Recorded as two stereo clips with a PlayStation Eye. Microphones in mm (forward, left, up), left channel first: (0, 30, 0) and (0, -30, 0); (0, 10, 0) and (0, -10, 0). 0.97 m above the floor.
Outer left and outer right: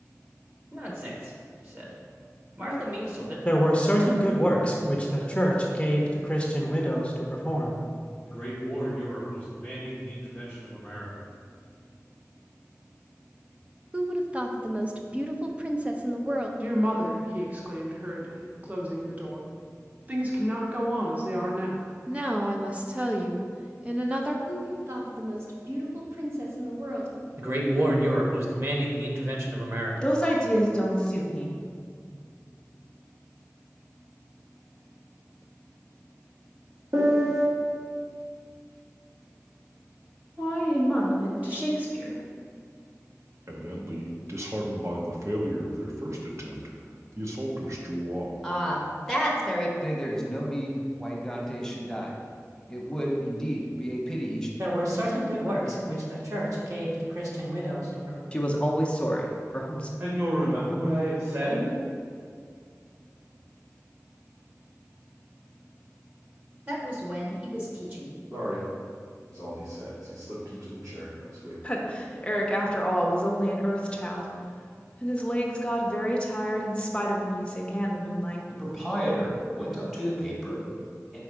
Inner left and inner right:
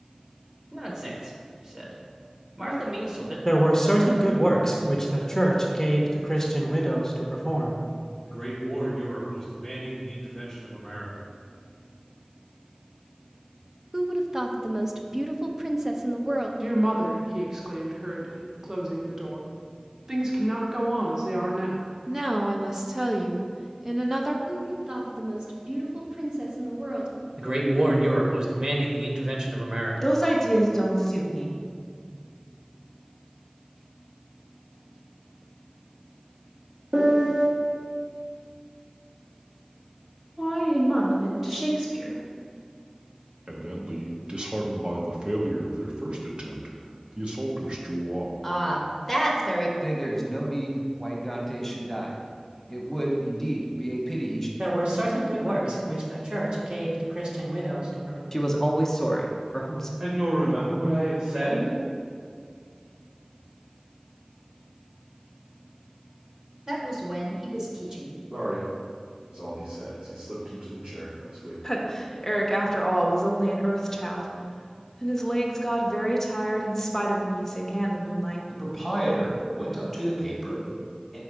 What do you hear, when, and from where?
0.7 s a man speaking: 40° right (ahead or behind), 1.1 m
3.5 s a man speaking: 20° left (ahead or behind), 0.7 m
8.2 s a man speaking: 10° right (ahead or behind), 1.3 m
13.9 s a woman speaking: 20° right (ahead or behind), 0.5 m
16.6 s a woman speaking: 30° right (ahead or behind), 0.8 m
22.1 s a woman speaking: 20° right (ahead or behind), 0.5 m
24.5 s a woman speaking: 50° right (ahead or behind), 1.2 m
27.4 s a man speaking: 50° right (ahead or behind), 1.0 m
30.0 s a woman speaking: 15° left (ahead or behind), 1.1 m
36.9 s a piano: 70° right (ahead or behind), 1.3 m
40.4 s a woman speaking: 25° right (ahead or behind), 1.3 m
43.5 s a man speaking: 55° right (ahead or behind), 0.9 m
48.4 s a woman speaking: 5° left (ahead or behind), 1.1 m
49.8 s a man speaking: 10° left (ahead or behind), 0.8 m
54.6 s a man speaking: 75° right (ahead or behind), 1.6 m
58.3 s a man speaking: 20° left (ahead or behind), 0.7 m
60.0 s a woman speaking: 55° right (ahead or behind), 1.1 m
66.7 s a woman speaking: 35° right (ahead or behind), 0.9 m
68.3 s a man speaking: 80° right, 2 m
71.6 s a woman speaking: 20° left (ahead or behind), 0.8 m
78.5 s a man speaking: 5° right (ahead or behind), 1.8 m